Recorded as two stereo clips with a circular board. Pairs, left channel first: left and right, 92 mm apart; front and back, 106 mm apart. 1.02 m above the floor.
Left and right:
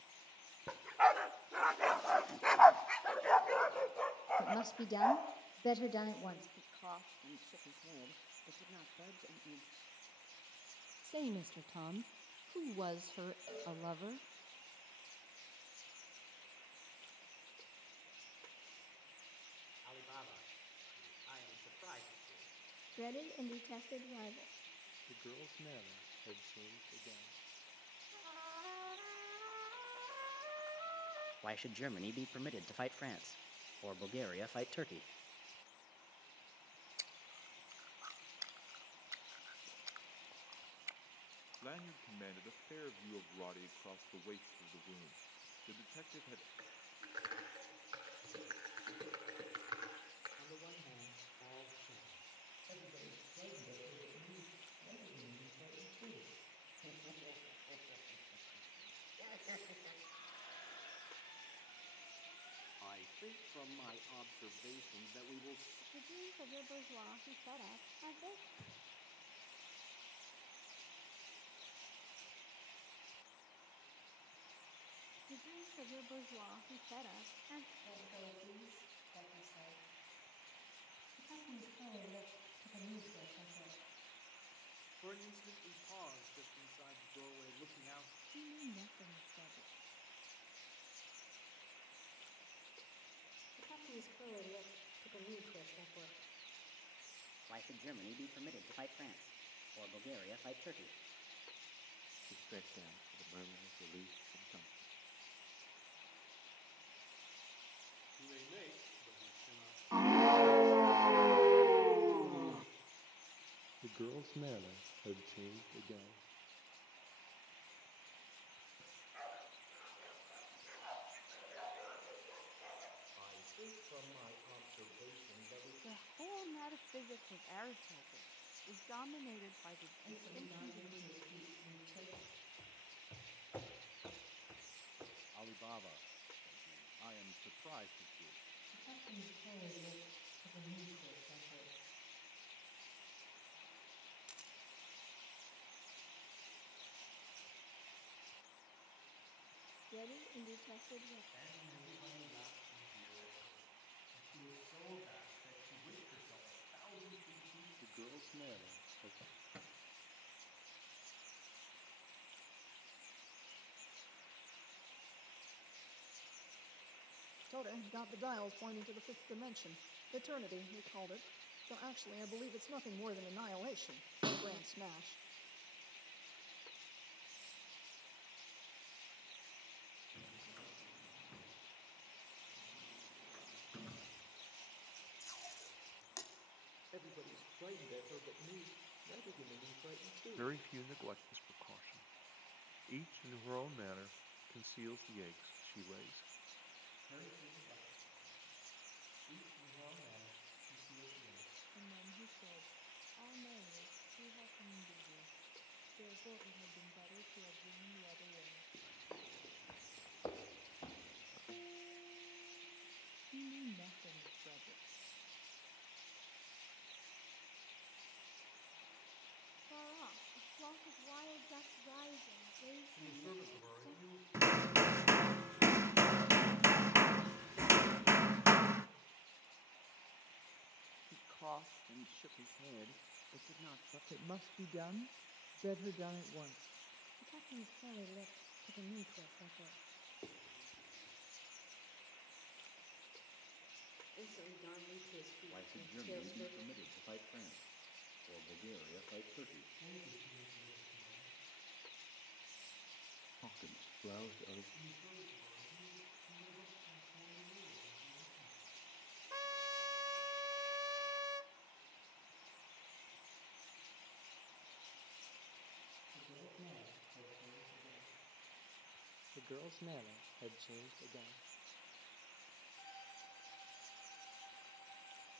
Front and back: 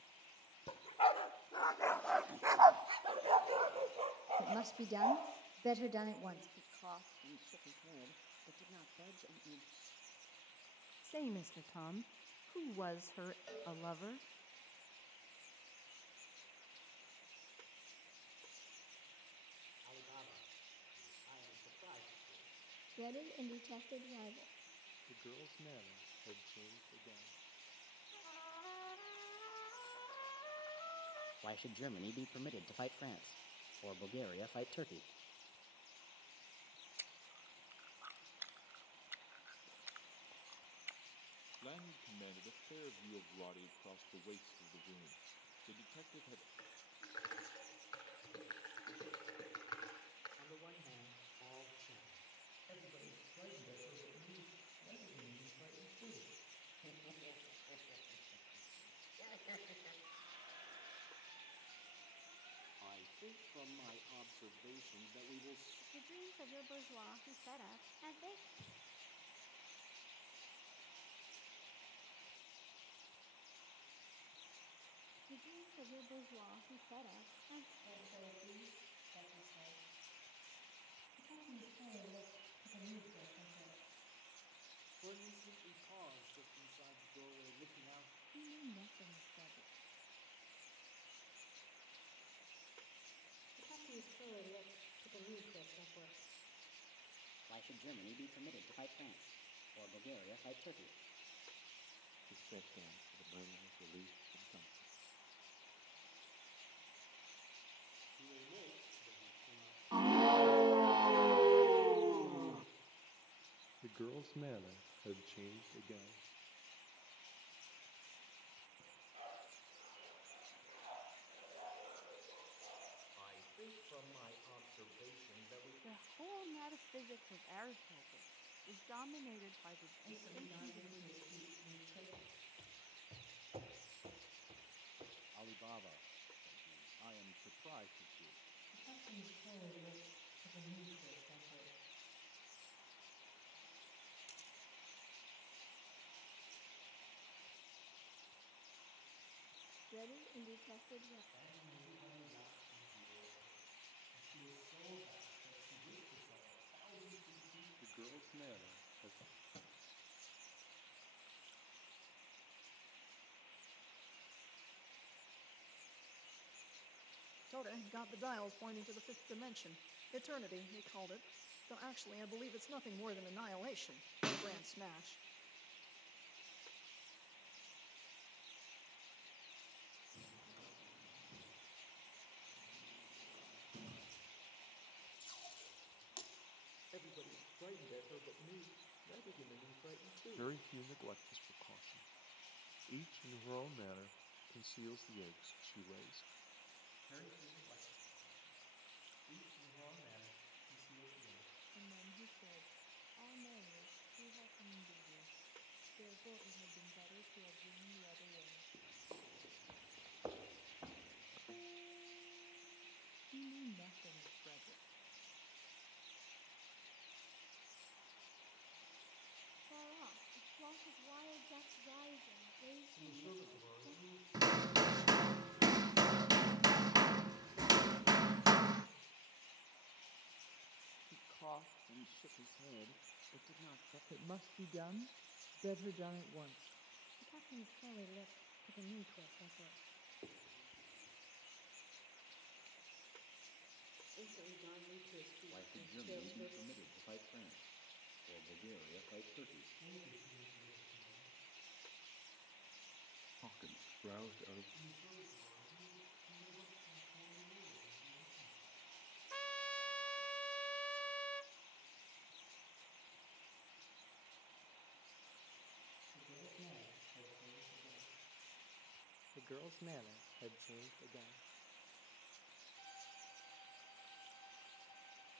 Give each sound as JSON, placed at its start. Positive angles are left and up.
{"t": 0.7, "sound": "a dog barking", "azimuth_deg": -10, "distance_m": 1.4}
{"t": 4.4, "sound": "a woman speaking", "azimuth_deg": 130, "distance_m": 1.8}
{"t": 6.6, "sound": "a woman speaking", "azimuth_deg": -135, "distance_m": 0.9}
{"t": 11.0, "sound": "a woman speaking", "azimuth_deg": -70, "distance_m": 0.7}
{"t": 13.5, "sound": "a cowbell", "azimuth_deg": -90, "distance_m": 5.0}
{"t": 19.8, "sound": "a man speaking", "azimuth_deg": 180, "distance_m": 4.5}
{"t": 23.0, "sound": "a woman speaking", "azimuth_deg": 160, "distance_m": 1.0}
{"t": 25.1, "sound": "a man speaking", "azimuth_deg": 45, "distance_m": 0.8}
{"t": 28.1, "sound": "a trumpet", "azimuth_deg": -45, "distance_m": 1.1}
{"t": 31.4, "sound": "a man speaking", "azimuth_deg": 5, "distance_m": 0.5}
{"t": 37.0, "sound": "chewing", "azimuth_deg": -125, "distance_m": 1.0}
{"t": 41.6, "sound": "a man speaking", "azimuth_deg": 25, "distance_m": 0.9}
{"t": 46.6, "sound": "typing on a keyboard", "azimuth_deg": -55, "distance_m": 5.5}
{"t": 50.4, "sound": "a man speaking", "azimuth_deg": 85, "distance_m": 3.0}
{"t": 52.7, "sound": "a man speaking", "azimuth_deg": -70, "distance_m": 7.0}
{"t": 56.8, "sound": "laughter", "azimuth_deg": -50, "distance_m": 5.0}
{"t": 60.0, "sound": "a squeak", "azimuth_deg": 130, "distance_m": 5.5}
{"t": 62.8, "sound": "a man speaking", "azimuth_deg": 160, "distance_m": 1.9}
{"t": 65.9, "sound": "a woman speaking", "azimuth_deg": -90, "distance_m": 0.9}
{"t": 68.6, "sound": "breathing", "azimuth_deg": 0, "distance_m": 1.5}
{"t": 75.3, "sound": "a woman speaking", "azimuth_deg": -160, "distance_m": 1.9}
{"t": 77.8, "sound": "a woman speaking", "azimuth_deg": 150, "distance_m": 6.5}
{"t": 81.2, "sound": "a woman speaking", "azimuth_deg": 180, "distance_m": 6.5}
{"t": 85.0, "sound": "a man speaking", "azimuth_deg": 170, "distance_m": 2.0}
{"t": 88.3, "sound": "a woman speaking", "azimuth_deg": -120, "distance_m": 1.2}
{"t": 93.6, "sound": "a woman speaking", "azimuth_deg": 35, "distance_m": 3.0}
{"t": 97.5, "sound": "a man speaking", "azimuth_deg": -25, "distance_m": 1.5}
{"t": 102.3, "sound": "a man speaking", "azimuth_deg": -165, "distance_m": 1.2}
{"t": 108.2, "sound": "a man speaking", "azimuth_deg": -170, "distance_m": 3.5}
{"t": 109.9, "sound": "a scream", "azimuth_deg": -135, "distance_m": 1.4}
{"t": 113.8, "sound": "a man speaking", "azimuth_deg": -95, "distance_m": 0.9}
{"t": 118.8, "sound": "a dog barking", "azimuth_deg": -175, "distance_m": 5.5}
{"t": 123.2, "sound": "a man speaking", "azimuth_deg": -80, "distance_m": 5.0}
{"t": 125.8, "sound": "a woman speaking", "azimuth_deg": 130, "distance_m": 0.5}
{"t": 130.0, "sound": "a woman speaking", "azimuth_deg": -120, "distance_m": 8.0}
{"t": 132.1, "sound": "running footsteps", "azimuth_deg": 125, "distance_m": 4.0}
{"t": 135.3, "sound": "a man speaking", "azimuth_deg": -150, "distance_m": 0.5}
{"t": 138.7, "sound": "a woman speaking", "azimuth_deg": 60, "distance_m": 6.5}
{"t": 144.3, "sound": "a camera shutter", "azimuth_deg": -10, "distance_m": 2.0}
{"t": 149.9, "sound": "a woman speaking", "azimuth_deg": 80, "distance_m": 1.6}
{"t": 151.3, "sound": "a man speaking", "azimuth_deg": 165, "distance_m": 8.0}
{"t": 157.8, "sound": "a man speaking", "azimuth_deg": -115, "distance_m": 1.7}
{"t": 159.2, "sound": "a drawer", "azimuth_deg": -10, "distance_m": 1.5}
{"t": 167.5, "sound": "a woman speaking", "azimuth_deg": -90, "distance_m": 1.0}
{"t": 174.2, "sound": "a snare drum", "azimuth_deg": -95, "distance_m": 0.7}
{"t": 180.1, "sound": "a drawer", "azimuth_deg": -175, "distance_m": 4.5}
{"t": 185.2, "sound": "tape being pulled", "azimuth_deg": 35, "distance_m": 3.0}
{"t": 186.9, "sound": "a man speaking", "azimuth_deg": -50, "distance_m": 2.5}
{"t": 190.4, "sound": "a man speaking", "azimuth_deg": -25, "distance_m": 0.7}
{"t": 197.1, "sound": "a man speaking", "azimuth_deg": -65, "distance_m": 6.0}
{"t": 201.8, "sound": "a woman speaking", "azimuth_deg": -130, "distance_m": 1.4}
{"t": 208.7, "sound": "footsteps", "azimuth_deg": 170, "distance_m": 2.5}
{"t": 211.5, "sound": "a guitar", "azimuth_deg": 60, "distance_m": 1.6}
{"t": 213.3, "sound": "a woman speaking", "azimuth_deg": -60, "distance_m": 1.1}
{"t": 219.7, "sound": "a woman speaking", "azimuth_deg": 145, "distance_m": 2.5}
{"t": 223.0, "sound": "a man speaking", "azimuth_deg": 25, "distance_m": 4.5}
{"t": 224.3, "sound": "hammering", "azimuth_deg": -140, "distance_m": 0.7}
{"t": 231.1, "sound": "a woman speaking", "azimuth_deg": -15, "distance_m": 1.0}
{"t": 234.1, "sound": "a woman speaking", "azimuth_deg": -130, "distance_m": 0.6}
{"t": 237.2, "sound": "a woman speaking", "azimuth_deg": -65, "distance_m": 1.0}
{"t": 240.2, "sound": "a finger snap", "azimuth_deg": 155, "distance_m": 1.8}
{"t": 244.2, "sound": "a woman speaking", "azimuth_deg": 145, "distance_m": 3.5}
{"t": 245.5, "sound": "a man speaking", "azimuth_deg": 40, "distance_m": 1.8}
{"t": 249.8, "sound": "a man speaking", "azimuth_deg": -170, "distance_m": 7.0}
{"t": 253.4, "sound": "a man speaking", "azimuth_deg": 100, "distance_m": 1.3}
{"t": 254.7, "sound": "a man speaking", "azimuth_deg": -125, "distance_m": 8.0}
{"t": 259.3, "sound": "a trumpet", "azimuth_deg": -70, "distance_m": 0.9}
{"t": 266.1, "sound": "a man speaking", "azimuth_deg": -75, "distance_m": 7.0}
{"t": 269.4, "sound": "a man speaking", "azimuth_deg": -115, "distance_m": 0.8}
{"t": 272.8, "sound": "a violin", "azimuth_deg": 55, "distance_m": 9.5}